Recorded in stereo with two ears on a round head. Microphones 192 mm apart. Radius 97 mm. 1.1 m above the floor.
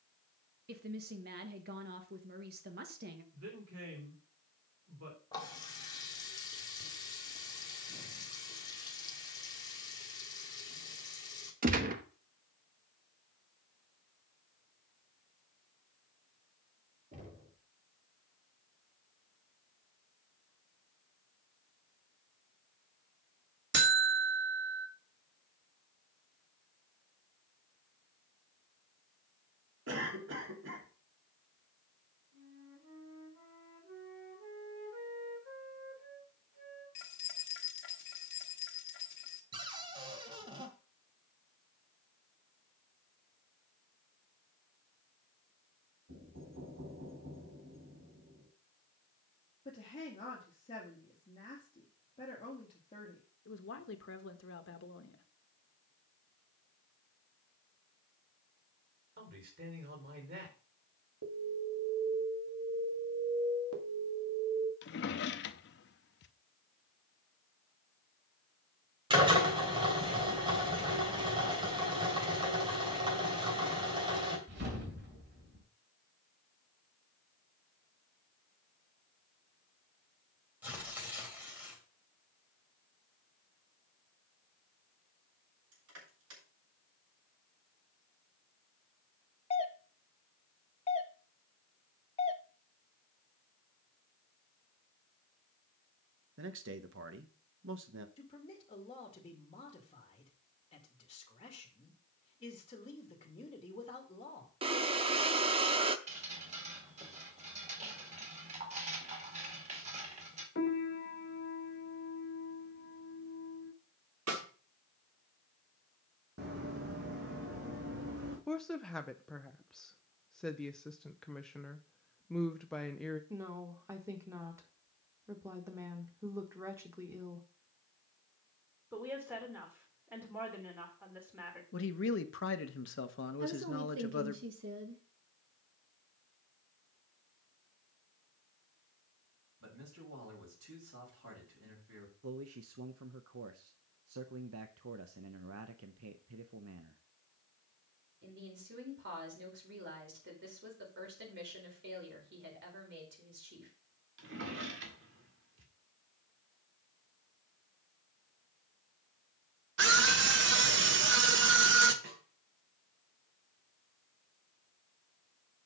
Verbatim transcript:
If the missing man had gone off with Maurice the Mustang... Then came... but... But to hang on to seventy is nasty. Better only to thirty. It was widely prevalent throughout Babylonia. Somebody's standing on my neck. The next day, the party, most of them... To permit a law to be modified at discretion is to leave the community without law. Force of habit, perhaps, said the assistant commissioner, moved by an irrit... No, I think not, replied the man, who looked wretchedly ill. But we have said enough, and more than enough on this matter. What he really prided himself on was his knowledge of other... she said. But Mister Waller was too soft-hearted to interfere. Slowly she swung from her course, circling back toward us in an erratic and pitiful manner. In the ensuing pause, Noakes realized that this was the first admission of failure he had ever made to his chief.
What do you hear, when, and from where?
0.7 s a woman speaking: 50° right (ahead or behind), 1.4 m
3.3 s a man speaking: 75° right (ahead or behind), 3.5 m
5.3 s a running tap: 20° left (ahead or behind), 1.7 m
11.6 s a gunshot: 45° right (ahead or behind), 1.0 m
17.1 s knocking: 40° right (ahead or behind), 2.5 m
23.7 s a buzzer: 55° right (ahead or behind), 3 m
29.9 s a cough: 60° right (ahead or behind), 3 m
32.3 s a flute: 75° right (ahead or behind), 5 m
37.0 s keys jangling: 65° left (ahead or behind), 1.7 m
39.5 s a cupboard door: 25° right (ahead or behind), 1.8 m
46.1 s knocking: 90° right, 6.5 m
49.6 s a woman speaking: 25° left (ahead or behind), 2.0 m
53.5 s a woman speaking: 65° left (ahead or behind), 1.4 m
59.2 s a man speaking: 55° right (ahead or behind), 4 m
61.2 s an alarm: 80° right, 2.0 m
64.8 s a drawer: 55° left (ahead or behind), 0.6 m
69.1 s a drill: 25° right (ahead or behind), 3 m
74.5 s a whoosh: 55° right (ahead or behind), 5.5 m
80.6 s tearing paper: 10° right (ahead or behind), 3 m
85.7 s crushing: 80° right, 6.5 m
89.5 s a doorbell: 30° left (ahead or behind), 0.7 m
96.4 s a man speaking: 65° right (ahead or behind), 1.0 m
98.2 s a man speaking: 25° left (ahead or behind), 2.5 m
104.6 s breathing: 30° right (ahead or behind), 0.7 m
106.1 s dripping: 35° right (ahead or behind), 2 m
110.5 s a piano: 50° left (ahead or behind), 0.9 m
114.3 s a snare drum: 85° right, 6.5 m
116.4 s running footsteps: 55° right (ahead or behind), 2 m
118.5 s a woman speaking: 5° left (ahead or behind), 0.6 m
123.3 s a woman speaking: 15° right (ahead or behind), 1.5 m
128.9 s a woman speaking: 10° right (ahead or behind), 3 m
131.7 s a man speaking: 60° left (ahead or behind), 1.0 m
133.4 s a woman speaking: 65° right (ahead or behind), 1.4 m
139.6 s a man speaking: 85° right, 6 m
142.2 s a man speaking: 75° right (ahead or behind), 0.6 m
148.2 s a woman speaking: 60° right (ahead or behind), 4.5 m
154.2 s a drawer: 70° right (ahead or behind), 1.7 m
159.8 s a scream: 60° right (ahead or behind), 1.3 m
162.0 s a snare drum: 65° right (ahead or behind), 4 m